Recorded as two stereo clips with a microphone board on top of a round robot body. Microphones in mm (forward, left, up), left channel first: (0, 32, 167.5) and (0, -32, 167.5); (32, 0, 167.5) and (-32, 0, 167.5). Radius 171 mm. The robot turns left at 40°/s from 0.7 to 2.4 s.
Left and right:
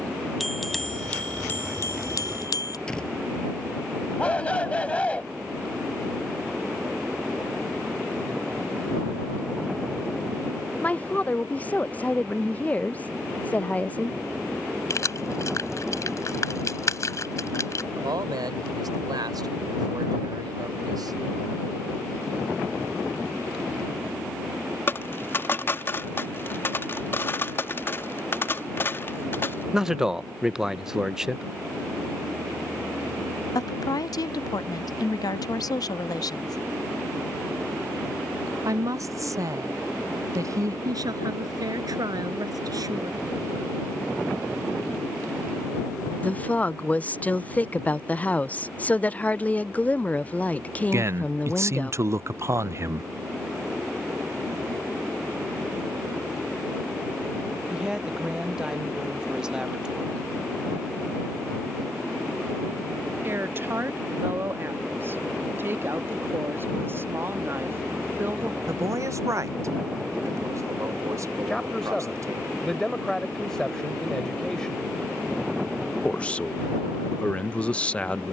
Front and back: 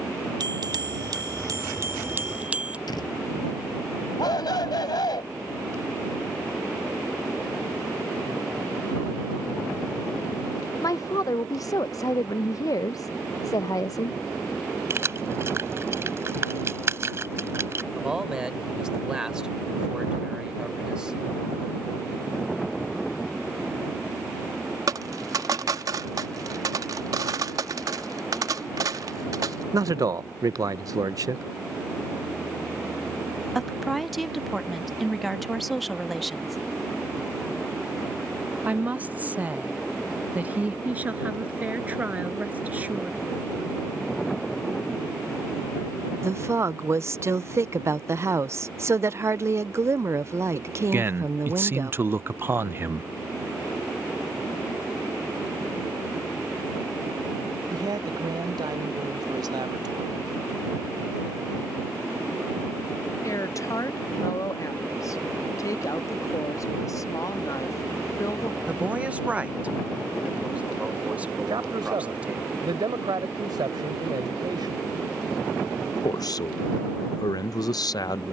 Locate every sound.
0.4 s a bell: straight behind; by 2.8 s 110° left
2.9 s a door slam: 10° left
4.2 s a shout: 15° left
10.8 s a woman speaking: 25° left
14.9 s keys jangling: 130° left
17.9 s a man speaking: 100° right
24.9 s a dropped coin: 145° left
29.7 s a man speaking: 170° right
33.5 s a woman speaking: 90° left
38.6 s a woman speaking: 115° right
40.9 s a woman speaking: 110° right
46.2 s a woman speaking: 150° left
50.9 s a man speaking: 130° right
57.7 s a woman speaking: 170° right
63.2 s a woman speaking: 35° right
68.7 s a man speaking: 115° right
71.5 s a man speaking: 170° left
76.0 s a man speaking: 15° left